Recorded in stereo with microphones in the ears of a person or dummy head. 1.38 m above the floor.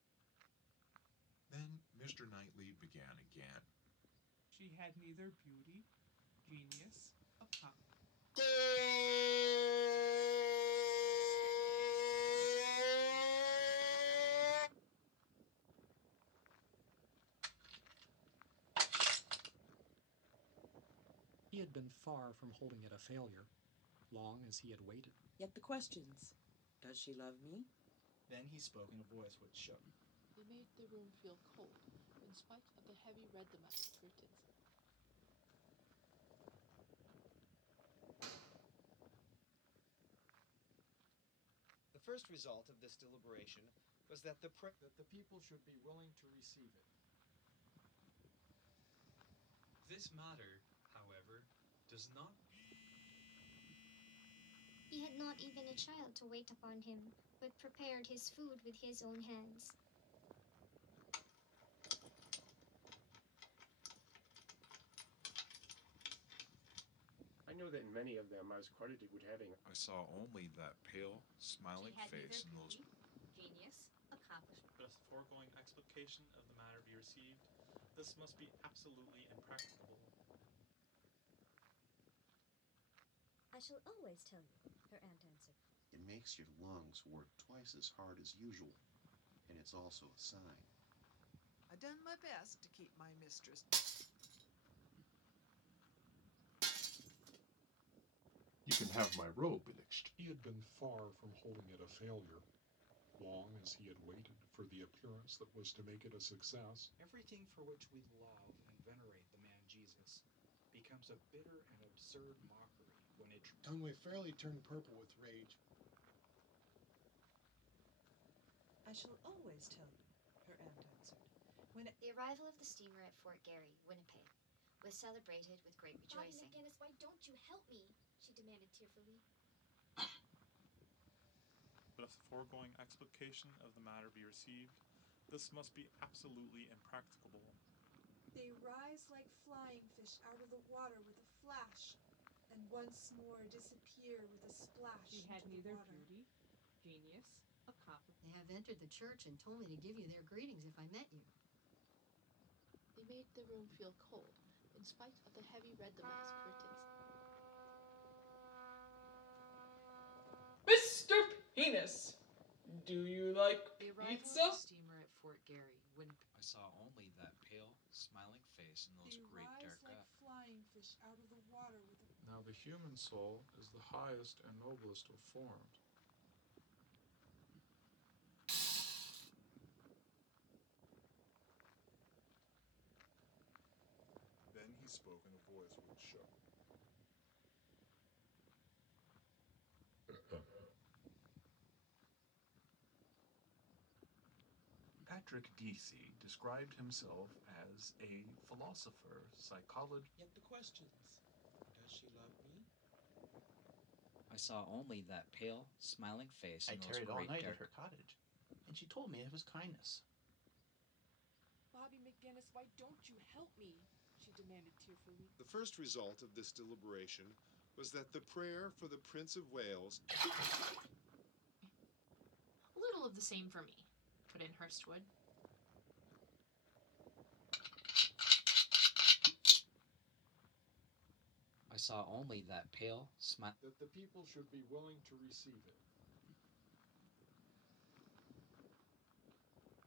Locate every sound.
1.5 s a man speaking: 75° left (ahead or behind), 1.0 m
4.5 s a woman speaking: 55° right (ahead or behind), 1.0 m
6.7 s a finger snap: 85° right, 1.9 m
8.4 s a shout: 50° left (ahead or behind), 0.7 m
17.4 s crushing: 60° right (ahead or behind), 2.0 m
21.5 s a man speaking: 75° right (ahead or behind), 0.6 m
25.4 s a woman speaking: 15° left (ahead or behind), 0.8 m
28.3 s a man speaking: 40° right (ahead or behind), 1.8 m
30.4 s a woman speaking: 25° right (ahead or behind), 0.7 m
33.7 s a rattle: 65° right (ahead or behind), 1.2 m
38.2 s a gunshot: 80° right, 0.7 m
41.9 s a man speaking: 40° left (ahead or behind), 0.7 m
44.8 s a man speaking: 70° right (ahead or behind), 1.4 m
49.8 s a man speaking: 55° right (ahead or behind), 1.7 m
52.5 s a phone buzzing: 5° left (ahead or behind), 1.5 m
54.9 s a woman speaking: 75° left (ahead or behind), 1.0 m
61.1 s keys jangling: 60° left (ahead or behind), 1.0 m
67.5 s a man speaking: 70° right (ahead or behind), 1.2 m
69.7 s a man speaking: 55° left (ahead or behind), 0.5 m
71.8 s a woman speaking: 70° right (ahead or behind), 1.8 m
74.8 s a man speaking: 75° right (ahead or behind), 1.5 m
79.6 s a clink: 65° left (ahead or behind), 1.0 m
83.5 s a woman speaking: 25° left (ahead or behind), 0.7 m
85.9 s a man speaking: 65° right (ahead or behind), 1.1 m
91.7 s a woman speaking: 60° left (ahead or behind), 0.6 m
93.7 s breaking glass: 60° right (ahead or behind), 0.8 m
98.7 s a man speaking: 20° right (ahead or behind), 1.1 m
100.2 s a man speaking: 45° right (ahead or behind), 1.4 m
107.0 s a man speaking: 50° right (ahead or behind), 1.4 m
113.6 s a man speaking: 25° right (ahead or behind), 1.1 m
118.8 s a woman speaking: 40° right (ahead or behind), 1.1 m
122.0 s a woman speaking: 80° right, 1.6 m
126.1 s a woman speaking: 50° right (ahead or behind), 1.6 m
130.0 s a cough: centre (ahead or behind), 1.0 m
132.0 s a man speaking: 55° left (ahead or behind), 0.6 m
138.3 s a woman speaking: 60° right (ahead or behind), 0.8 m
145.1 s a woman speaking: 55° right (ahead or behind), 0.6 m
148.2 s a woman speaking: 75° right (ahead or behind), 1.1 m
153.0 s a woman speaking: 15° right (ahead or behind), 0.7 m
156.0 s a trumpet: 35° right (ahead or behind), 1.6 m
160.7 s a shout: 20° left (ahead or behind), 1.1 m
163.8 s a woman speaking: 75° right (ahead or behind), 1.2 m
166.3 s a man speaking: 70° left (ahead or behind), 1.0 m
169.0 s a woman speaking: 45° right (ahead or behind), 1.8 m
172.2 s a man speaking: 80° right, 1.3 m
178.5 s a hiss: 30° right (ahead or behind), 1.4 m
184.5 s a man speaking: 55° left (ahead or behind), 0.9 m
190.1 s laughter: 50° right (ahead or behind), 0.6 m
195.1 s a man speaking: 85° right, 1.8 m
200.2 s a woman speaking: 40° right (ahead or behind), 1.4 m
204.3 s a man speaking: 30° left (ahead or behind), 0.6 m
206.7 s a man speaking: 20° right (ahead or behind), 0.9 m
211.7 s a woman speaking: 40° right (ahead or behind), 0.7 m
215.4 s a man speaking: 35° left (ahead or behind), 0.6 m
220.1 s a splash: 40° right (ahead or behind), 2.0 m
221.6 s a woman speaking: 85° right, 1.7 m
227.5 s breathing: 25° left (ahead or behind), 0.7 m
231.7 s a man speaking: 25° right (ahead or behind), 0.7 m
233.6 s a man speaking: 45° right (ahead or behind), 1.4 m